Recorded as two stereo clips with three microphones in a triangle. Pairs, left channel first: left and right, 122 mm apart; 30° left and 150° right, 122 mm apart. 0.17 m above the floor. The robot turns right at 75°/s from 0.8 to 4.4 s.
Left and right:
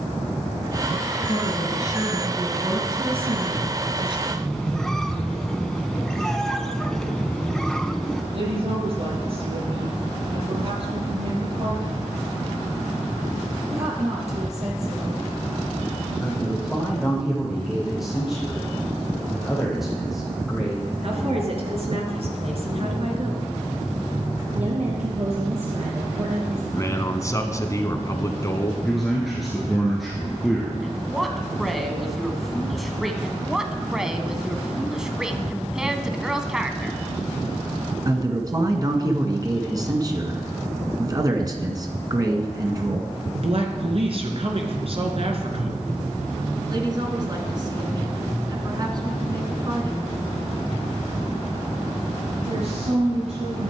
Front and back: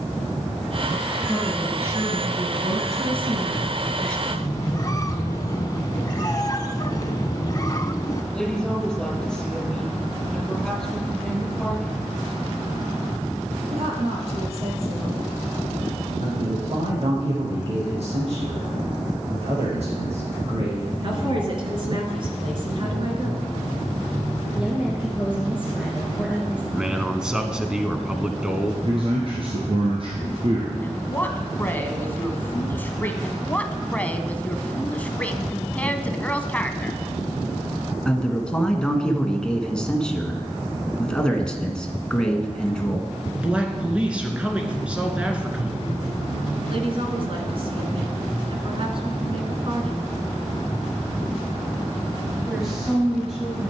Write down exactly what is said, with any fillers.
Ladies always like to see a meal. Perhaps we can take the part? Not not to a sensible. The reply Don Quixote gave his censure, with other incidents, grave. How far is it to Miss Matthews' place, and how do I know? The young man composed in his style, according to his man on subsidy or public dole. He was anxious that Blanche should be cleared. What, pray, was your foolish freak? What, pray, was your foolish freak compared to the girl's character? Of the reply Don Quixote gave his censure, with other incidents, grave and droll. Black police are coming from South Africa. Ladies always like to see me, and perhaps we can make a party. There's so many children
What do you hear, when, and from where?
1.3 s a woman speaking: 95° left, 2.5 m; by 4.2 s 45° right, 2.5 m
4.3 s a squeak: 5° right, 0.8 m; by 8.2 s 5° left, 0.8 m
8.3 s a woman speaking: 55° right, 5.5 m
13.7 s a woman speaking: 120° right, 4.5 m
16.2 s a man speaking: straight behind, 6.5 m
21.0 s a woman speaking: 115° right, 3 m
24.5 s a woman speaking: 70° right, 2.5 m
26.7 s a man speaking: 130° left, 1.3 m
28.9 s a man speaking: straight behind, 2.5 m
30.8 s a woman speaking: straight ahead, 1.4 m
33.2 s a woman speaking: 20° right, 1.0 m
38.0 s a man speaking: 50° right, 1.8 m
43.3 s a man speaking: 70° right, 2 m
46.7 s a woman speaking: 135° right, 2.5 m
52.5 s a woman speaking: 65° right, 6.5 m